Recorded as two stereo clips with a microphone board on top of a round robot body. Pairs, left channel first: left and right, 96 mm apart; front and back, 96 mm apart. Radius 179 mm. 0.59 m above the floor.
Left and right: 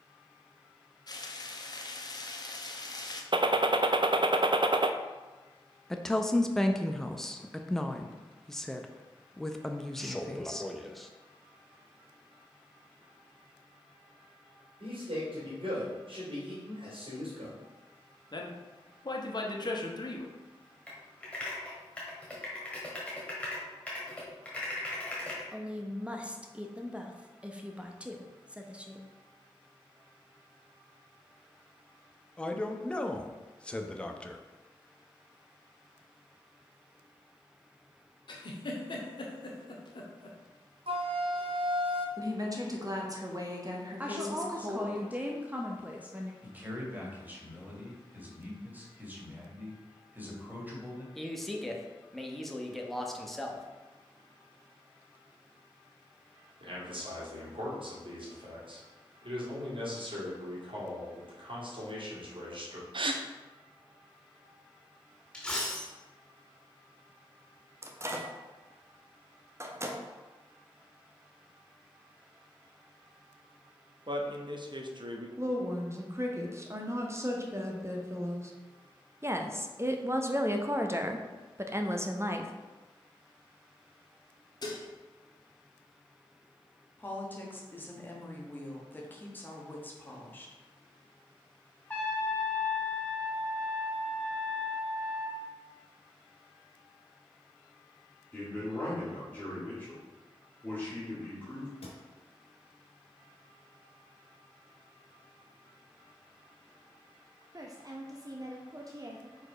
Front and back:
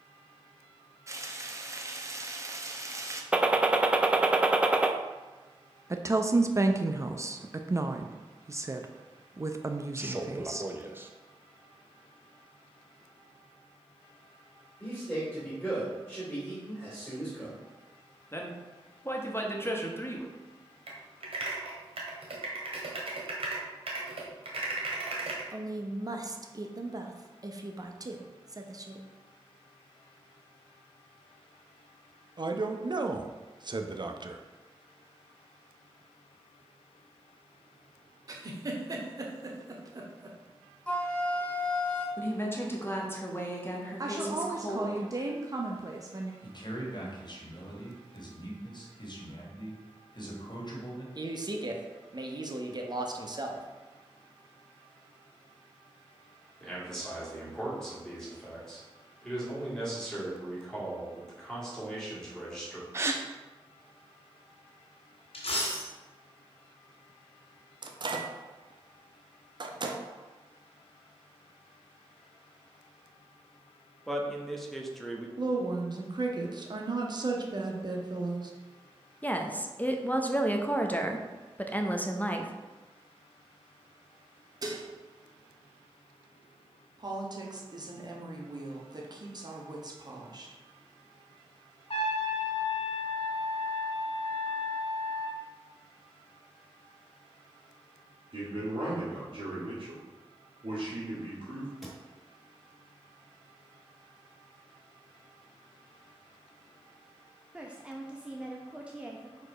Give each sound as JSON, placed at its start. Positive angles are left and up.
{"t": 1.1, "sound": "frying", "azimuth_deg": 125, "distance_m": 0.9}
{"t": 3.3, "sound": "a gunshot", "azimuth_deg": -105, "distance_m": 0.6}
{"t": 5.9, "sound": "a woman speaking", "azimuth_deg": 170, "distance_m": 0.7}
{"t": 10.0, "sound": "a man speaking", "azimuth_deg": 175, "distance_m": 1.0}
{"t": 14.8, "sound": "a man speaking", "azimuth_deg": -85, "distance_m": 2.5}
{"t": 18.3, "sound": "a man speaking", "azimuth_deg": 60, "distance_m": 1.3}
{"t": 20.9, "sound": "typing on a keyboard", "azimuth_deg": 170, "distance_m": 1.4}
{"t": 25.5, "sound": "a woman speaking", "azimuth_deg": -165, "distance_m": 1.0}
{"t": 32.4, "sound": "a man speaking", "azimuth_deg": 165, "distance_m": 0.8}
{"t": 38.3, "sound": "a giggle", "azimuth_deg": 125, "distance_m": 0.9}
{"t": 40.9, "sound": "a flute", "azimuth_deg": -80, "distance_m": 0.9}
{"t": 42.2, "sound": "a woman speaking", "azimuth_deg": -60, "distance_m": 1.6}
{"t": 44.0, "sound": "a woman speaking", "azimuth_deg": -155, "distance_m": 0.8}
{"t": 46.4, "sound": "a man speaking", "azimuth_deg": -20, "distance_m": 2.0}
{"t": 51.1, "sound": "a man speaking", "azimuth_deg": 175, "distance_m": 1.1}
{"t": 56.6, "sound": "a man speaking", "azimuth_deg": -85, "distance_m": 2.5}
{"t": 62.9, "sound": "a gasp", "azimuth_deg": -120, "distance_m": 0.6}
{"t": 65.3, "sound": "a dropped coin", "azimuth_deg": 10, "distance_m": 2.0}
{"t": 67.8, "sound": "a microwave", "azimuth_deg": -150, "distance_m": 0.8}
{"t": 74.1, "sound": "a man speaking", "azimuth_deg": -90, "distance_m": 1.1}
{"t": 75.4, "sound": "a woman speaking", "azimuth_deg": -150, "distance_m": 1.2}
{"t": 79.2, "sound": "a woman speaking", "azimuth_deg": -60, "distance_m": 0.9}
{"t": 84.6, "sound": "dishes clattering", "azimuth_deg": 130, "distance_m": 1.0}
{"t": 87.0, "sound": "a woman speaking", "azimuth_deg": 155, "distance_m": 1.6}
{"t": 91.9, "sound": "a trumpet", "azimuth_deg": 15, "distance_m": 1.1}
{"t": 98.3, "sound": "a man speaking", "azimuth_deg": 165, "distance_m": 2.5}
{"t": 101.8, "sound": "a thud", "azimuth_deg": 90, "distance_m": 1.3}
{"t": 107.5, "sound": "a woman speaking", "azimuth_deg": -110, "distance_m": 0.8}